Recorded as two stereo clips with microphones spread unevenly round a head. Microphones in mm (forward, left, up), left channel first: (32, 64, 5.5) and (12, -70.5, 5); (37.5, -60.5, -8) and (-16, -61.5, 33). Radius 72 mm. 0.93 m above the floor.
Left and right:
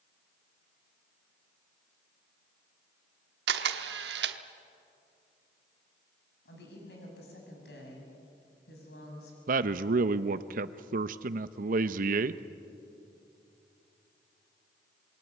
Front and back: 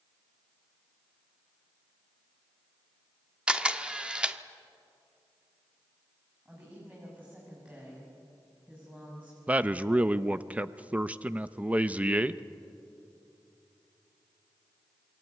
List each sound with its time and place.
3.5 s a camera shutter: 105° right, 1.3 m
6.5 s a woman speaking: 105° left, 6 m
9.5 s a man speaking: 90° right, 0.6 m